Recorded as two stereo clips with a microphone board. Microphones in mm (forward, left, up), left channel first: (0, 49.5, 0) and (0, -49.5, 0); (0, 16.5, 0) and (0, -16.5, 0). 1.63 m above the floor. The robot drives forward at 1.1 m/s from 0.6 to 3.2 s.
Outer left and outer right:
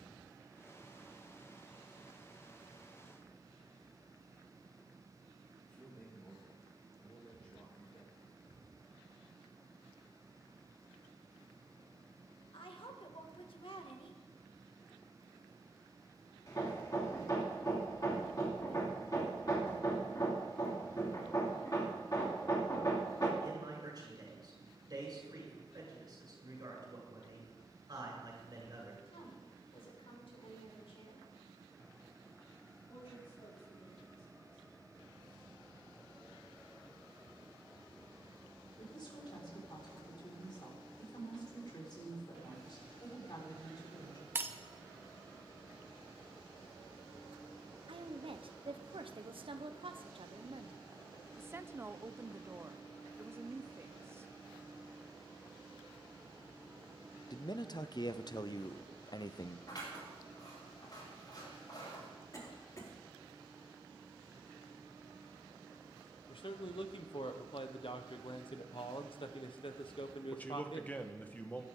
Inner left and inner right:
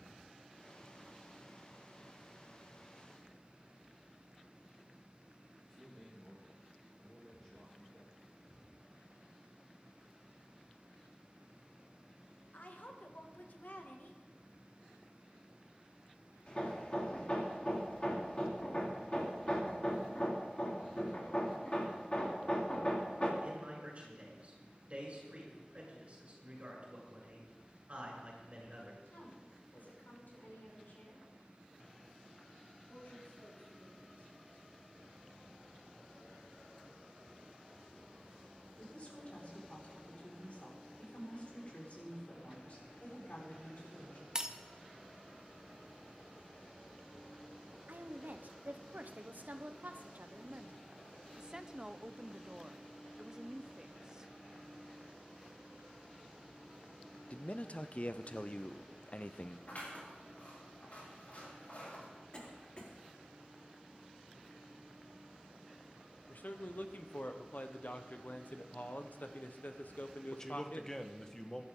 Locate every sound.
5.7 s a man speaking: 20° left (ahead or behind), 3 m
12.5 s a woman speaking: 65° left (ahead or behind), 2.0 m
16.5 s hammering: 40° left (ahead or behind), 2.5 m
23.4 s a man speaking: 45° right (ahead or behind), 7 m
29.1 s a woman speaking: 75° left (ahead or behind), 6 m
32.9 s a woman speaking: 75° left (ahead or behind), 4.5 m
38.8 s a woman speaking: 50° left (ahead or behind), 5 m
44.4 s breaking glass: 20° right (ahead or behind), 0.9 m
47.9 s a woman speaking: 65° right (ahead or behind), 0.9 m
51.4 s a woman speaking: 25° right (ahead or behind), 0.5 m
57.3 s a man speaking: 45° left (ahead or behind), 0.5 m
59.7 s scissors: 45° left (ahead or behind), 9 m
62.3 s a cough: 35° left (ahead or behind), 4 m
66.3 s a man speaking: 65° left (ahead or behind), 1.0 m
70.3 s a man speaking: 15° left (ahead or behind), 1.1 m